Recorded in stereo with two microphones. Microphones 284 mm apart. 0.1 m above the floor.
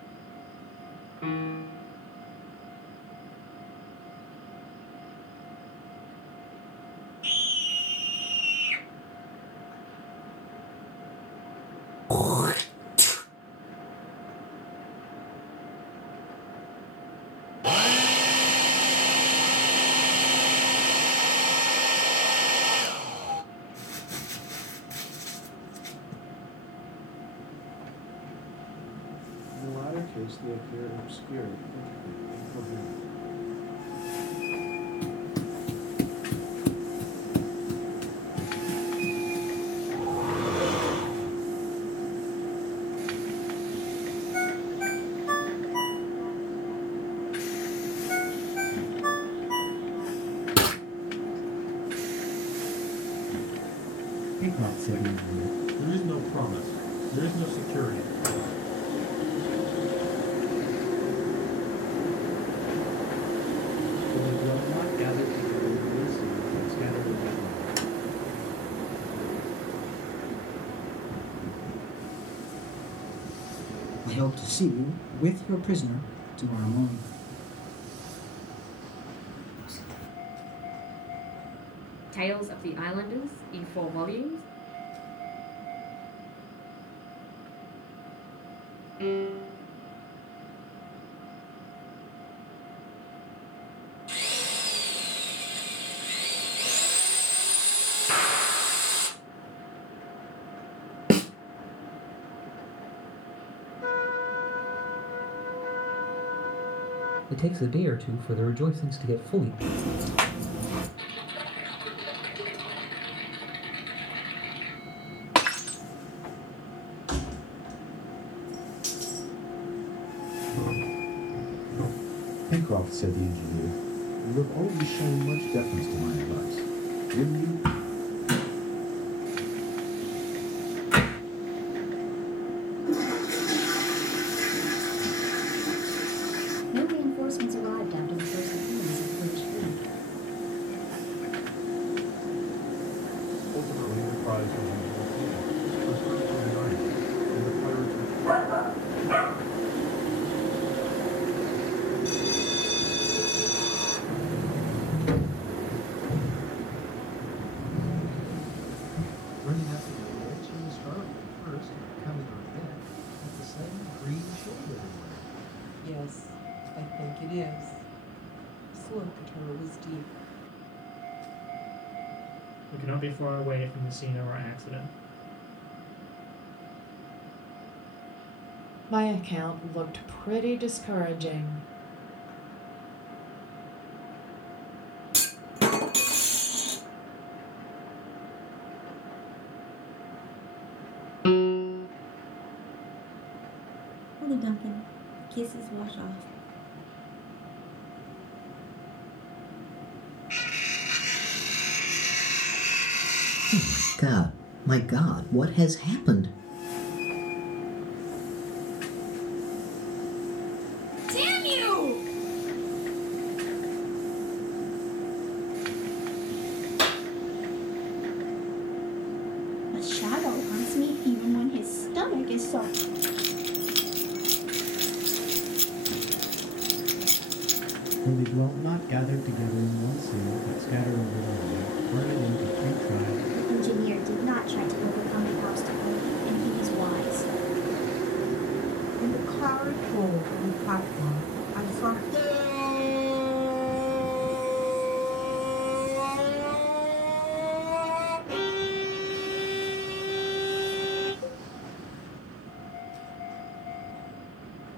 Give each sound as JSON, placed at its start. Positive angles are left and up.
{"t": 1.2, "sound": "a piano", "side_deg": -25, "distance_m": 3.0}
{"t": 7.2, "sound": "a scream", "side_deg": -10, "distance_m": 3.0}
{"t": 12.1, "sound": "throat clearing", "side_deg": 10, "distance_m": 0.6}
{"t": 17.6, "sound": "a hair dryer", "side_deg": -30, "distance_m": 0.5}
{"t": 23.7, "sound": "crumpling", "side_deg": 10, "distance_m": 1.4}
{"t": 29.6, "sound": "a man speaking", "side_deg": -20, "distance_m": 3.0}
{"t": 35.0, "sound": "footsteps", "side_deg": 5, "distance_m": 0.9}
{"t": 39.9, "sound": "a whoosh", "side_deg": 0, "distance_m": 2.5}
{"t": 44.3, "sound": "a ringtone", "side_deg": 5, "distance_m": 3.5}
{"t": 50.6, "sound": "crushing", "side_deg": 60, "distance_m": 1.3}
{"t": 54.4, "sound": "a man speaking", "side_deg": -45, "distance_m": 1.6}
{"t": 55.8, "sound": "a man speaking", "side_deg": 50, "distance_m": 2.5}
{"t": 58.2, "sound": "a microwave", "side_deg": -5, "distance_m": 3.5}
{"t": 64.1, "sound": "a man speaking", "side_deg": 40, "distance_m": 1.8}
{"t": 67.8, "sound": "tapping", "side_deg": -10, "distance_m": 0.9}
{"t": 74.0, "sound": "a man speaking", "side_deg": 25, "distance_m": 1.6}
{"t": 79.6, "sound": "whispering", "side_deg": -5, "distance_m": 2.5}
{"t": 82.1, "sound": "a woman speaking", "side_deg": 35, "distance_m": 1.5}
{"t": 89.0, "sound": "a piano", "side_deg": -30, "distance_m": 1.2}
{"t": 94.1, "sound": "a drill", "side_deg": -35, "distance_m": 3.0}
{"t": 98.1, "sound": "a gunshot", "side_deg": 30, "distance_m": 0.9}
{"t": 101.1, "sound": "a snare drum", "side_deg": -30, "distance_m": 0.9}
{"t": 103.8, "sound": "a trumpet", "side_deg": 10, "distance_m": 1.4}
{"t": 107.3, "sound": "a man speaking", "side_deg": -20, "distance_m": 1.7}
{"t": 109.6, "sound": "ticking", "side_deg": -5, "distance_m": 3.0}
{"t": 111.0, "sound": "typing on a keyboard", "side_deg": 15, "distance_m": 1.3}
{"t": 115.3, "sound": "breaking glass", "side_deg": 0, "distance_m": 3.5}
{"t": 117.1, "sound": "keys jangling", "side_deg": -25, "distance_m": 2.0}
{"t": 120.5, "sound": "a crack", "side_deg": 50, "distance_m": 1.4}
{"t": 122.5, "sound": "a man speaking", "side_deg": -10, "distance_m": 2.5}
{"t": 127.6, "sound": "a door slam", "side_deg": 0, "distance_m": 4.0}
{"t": 132.8, "sound": "a toilet flushing", "side_deg": 10, "distance_m": 1.0}
{"t": 136.7, "sound": "a woman speaking", "side_deg": -20, "distance_m": 2.5}
{"t": 143.5, "sound": "a man speaking", "side_deg": 10, "distance_m": 2.0}
{"t": 148.2, "sound": "a shout", "side_deg": -5, "distance_m": 2.5}
{"t": 152.1, "sound": "a bell", "side_deg": 10, "distance_m": 3.5}
{"t": 154.1, "sound": "a sliding door", "side_deg": 40, "distance_m": 2.0}
{"t": 159.4, "sound": "a man speaking", "side_deg": 0, "distance_m": 4.0}
{"t": 165.8, "sound": "a woman speaking", "side_deg": 5, "distance_m": 3.0}
{"t": 172.7, "sound": "a man speaking", "side_deg": 40, "distance_m": 2.0}
{"t": 178.9, "sound": "a woman speaking", "side_deg": 25, "distance_m": 2.0}
{"t": 185.1, "sound": "a clunk", "side_deg": -20, "distance_m": 1.4}
{"t": 191.2, "sound": "a piano", "side_deg": 60, "distance_m": 0.5}
{"t": 194.2, "sound": "a woman speaking", "side_deg": -15, "distance_m": 1.3}
{"t": 200.3, "sound": "cutlery clinking", "side_deg": 25, "distance_m": 0.9}
{"t": 203.5, "sound": "a man speaking", "side_deg": 15, "distance_m": 1.4}
{"t": 211.1, "sound": "a shout", "side_deg": -30, "distance_m": 3.5}
{"t": 216.8, "sound": "a clap", "side_deg": -20, "distance_m": 2.5}
{"t": 219.7, "sound": "a woman speaking", "side_deg": 0, "distance_m": 3.5}
{"t": 222.7, "sound": "keys jangling", "side_deg": -20, "distance_m": 0.8}
{"t": 228.1, "sound": "a man speaking", "side_deg": 45, "distance_m": 1.9}
{"t": 233.3, "sound": "a woman speaking", "side_deg": -40, "distance_m": 2.5}
{"t": 239.0, "sound": "a woman speaking", "side_deg": 0, "distance_m": 4.0}
{"t": 242.1, "sound": "a shout", "side_deg": 5, "distance_m": 4.0}
{"t": 248.3, "sound": "a violin", "side_deg": -10, "distance_m": 2.5}
{"t": 251.2, "sound": "a cowbell", "side_deg": 55, "distance_m": 1.0}